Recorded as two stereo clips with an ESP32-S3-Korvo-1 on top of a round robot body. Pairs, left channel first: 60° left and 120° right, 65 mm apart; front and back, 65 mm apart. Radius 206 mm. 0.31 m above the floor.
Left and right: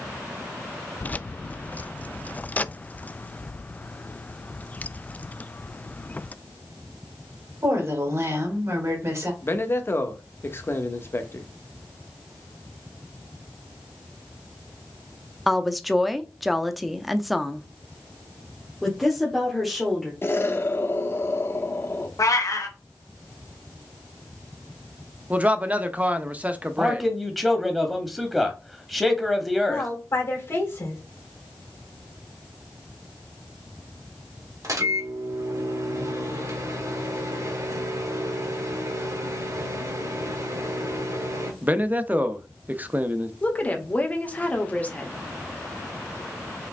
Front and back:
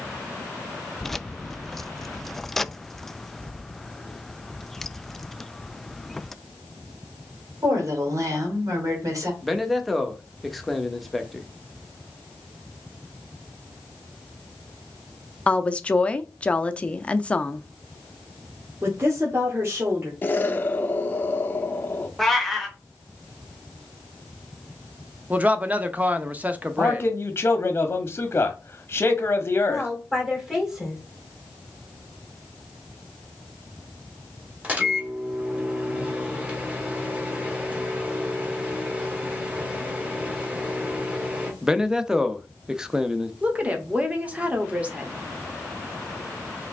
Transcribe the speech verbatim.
Poor little lamb, murmured Miss... Benedetto! Exclaimed an inspector. All was joy, jollity, and song. With this about her shoulder... We'll drop another car on the Reseska Bridge. Hearken, you children of Umsuka, shaker of the earth. Well, by their faces. Benedetto! Exclaimed an... Look at him, waving his hat over his head.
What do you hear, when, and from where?
1.0 s keys jangling: 80° left, 0.5 m
7.6 s a woman speaking: 155° right, 3 m
9.4 s a man speaking: 90° left, 1.2 m
15.5 s a woman speaking: 35° right, 0.9 m
18.8 s a woman speaking: 150° left, 1.7 m
20.2 s an explosion: 40° left, 1.1 m
22.2 s a cat meowing: 90° left, 1.3 m
25.3 s a man speaking: 150° right, 1.0 m
26.8 s a man speaking: 35° right, 1.2 m
29.7 s a woman speaking: 105° left, 2.5 m
34.6 s a microwave: 115° right, 2 m
41.6 s a man speaking: 110° right, 0.9 m
43.4 s a woman speaking: 120° left, 1.7 m